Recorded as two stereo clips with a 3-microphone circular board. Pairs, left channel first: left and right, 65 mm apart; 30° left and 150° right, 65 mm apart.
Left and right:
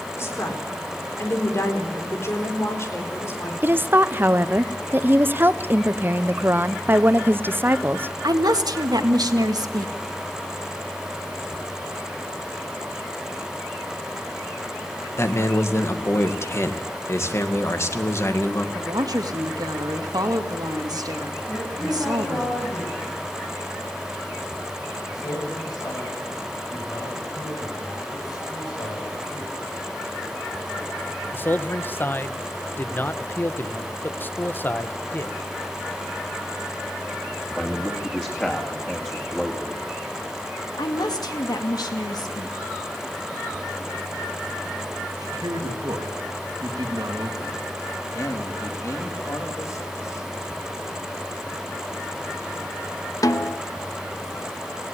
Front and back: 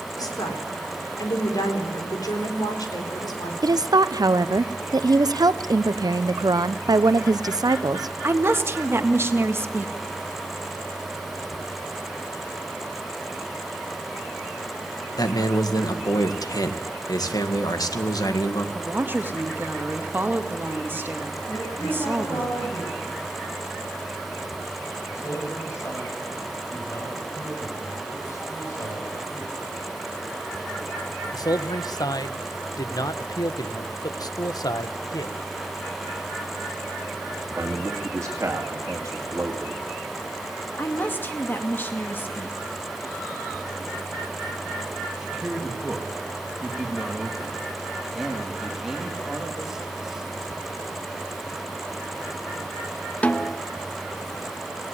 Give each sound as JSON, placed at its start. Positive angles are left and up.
{"t": 0.2, "sound": "a woman speaking", "azimuth_deg": 40, "distance_m": 4.0}
{"t": 3.6, "sound": "a woman speaking", "azimuth_deg": -150, "distance_m": 0.7}
{"t": 8.2, "sound": "a woman speaking", "azimuth_deg": -100, "distance_m": 1.7}
{"t": 15.2, "sound": "a man speaking", "azimuth_deg": 45, "distance_m": 1.9}
{"t": 18.8, "sound": "a woman speaking", "azimuth_deg": -90, "distance_m": 2.5}
{"t": 21.5, "sound": "a woman speaking", "azimuth_deg": 30, "distance_m": 8.5}
{"t": 25.1, "sound": "a man speaking", "azimuth_deg": 70, "distance_m": 7.0}
{"t": 31.3, "sound": "a man speaking", "azimuth_deg": 35, "distance_m": 0.9}
{"t": 37.6, "sound": "a man speaking", "azimuth_deg": 165, "distance_m": 2.5}
{"t": 40.8, "sound": "a woman speaking", "azimuth_deg": 90, "distance_m": 2.0}
{"t": 45.2, "sound": "a man speaking", "azimuth_deg": -70, "distance_m": 3.0}
{"t": 48.1, "sound": "a man speaking", "azimuth_deg": 130, "distance_m": 2.0}
{"t": 53.2, "sound": "a snare drum", "azimuth_deg": 95, "distance_m": 1.0}